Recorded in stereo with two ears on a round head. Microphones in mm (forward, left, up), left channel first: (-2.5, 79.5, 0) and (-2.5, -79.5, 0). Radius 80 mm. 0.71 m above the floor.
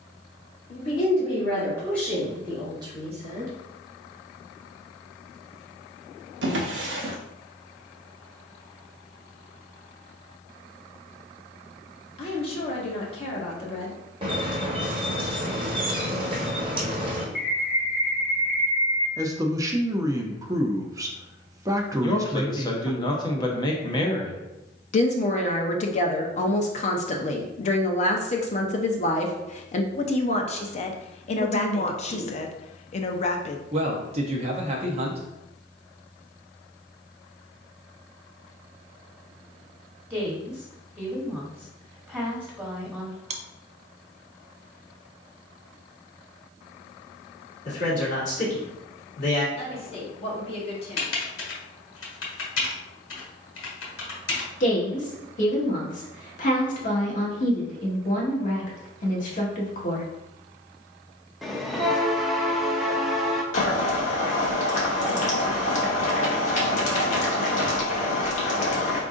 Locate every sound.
0.7 s a woman speaking: 40° left (ahead or behind), 2 m; by 3.5 s 45° right (ahead or behind), 1.5 m
6.4 s a drawer: 70° right (ahead or behind), 0.8 m
12.2 s a woman speaking: 35° left (ahead or behind), 1.4 m
14.2 s a squeak: 30° right (ahead or behind), 1.1 m
17.4 s a bird: 50° left (ahead or behind), 1.5 m
19.2 s a man speaking: 20° right (ahead or behind), 0.5 m
21.9 s a man speaking: 25° left (ahead or behind), 0.8 m
24.9 s a woman speaking: 40° left (ahead or behind), 0.6 m
29.9 s a woman speaking: 35° left (ahead or behind), 0.6 m
31.4 s a woman speaking: 35° left (ahead or behind), 0.6 m
33.7 s a man speaking: 35° right (ahead or behind), 0.6 m
40.1 s a woman speaking: 10° right (ahead or behind), 1.6 m
43.3 s chewing: 40° right (ahead or behind), 0.5 m
47.6 s a man speaking: 45° left (ahead or behind), 2.5 m
49.5 s a woman speaking: 35° left (ahead or behind), 1.7 m
51.0 s typing on a keyboard: 80° left, 1.6 m
54.6 s a woman speaking: 45° left (ahead or behind), 1.6 m
61.4 s a bell: centre (ahead or behind), 0.6 m
63.5 s boiling: 40° left (ahead or behind), 1.3 m